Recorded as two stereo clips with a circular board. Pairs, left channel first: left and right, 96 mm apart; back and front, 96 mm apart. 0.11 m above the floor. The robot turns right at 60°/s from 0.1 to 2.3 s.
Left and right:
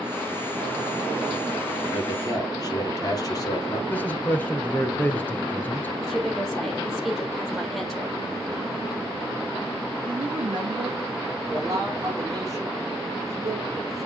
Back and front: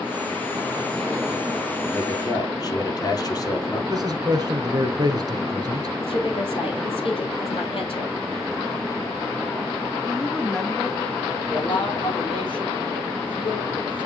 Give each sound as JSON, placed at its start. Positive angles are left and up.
{"t": 1.9, "sound": "a man speaking", "azimuth_deg": 115, "distance_m": 3.0}
{"t": 3.9, "sound": "a man speaking", "azimuth_deg": 25, "distance_m": 1.5}
{"t": 6.0, "sound": "a woman speaking", "azimuth_deg": 180, "distance_m": 4.0}
{"t": 10.1, "sound": "a woman speaking", "azimuth_deg": -95, "distance_m": 1.8}
{"t": 11.5, "sound": "a man speaking", "azimuth_deg": -145, "distance_m": 5.5}